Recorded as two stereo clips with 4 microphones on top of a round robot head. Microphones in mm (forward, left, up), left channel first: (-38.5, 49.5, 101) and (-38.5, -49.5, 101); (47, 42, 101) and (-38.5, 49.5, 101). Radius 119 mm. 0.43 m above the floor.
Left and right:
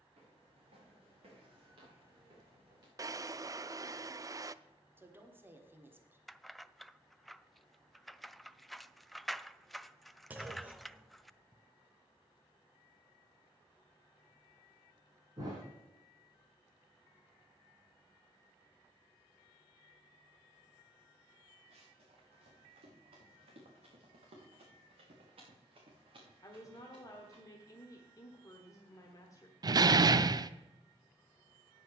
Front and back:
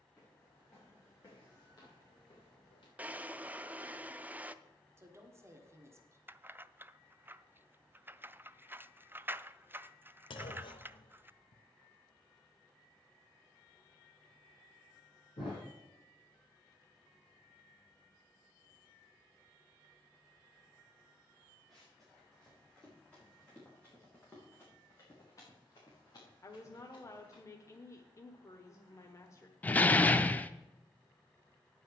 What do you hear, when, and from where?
0.2 s footsteps: 75° right, 6 m; by 2.9 s 40° right, 5 m
3.0 s a drawer: 125° right, 0.5 m
5.0 s a woman speaking: 150° right, 1.7 m
6.3 s keys jangling: straight behind, 0.5 m
10.3 s a clunk: 15° right, 0.9 m
15.4 s a thud: 35° right, 6.5 m
21.7 s running footsteps: 90° right, 4.5 m; by 27.4 s 45° right, 4 m
26.4 s a woman speaking: 40° left, 1.3 m
29.6 s a door slam: 70° right, 0.5 m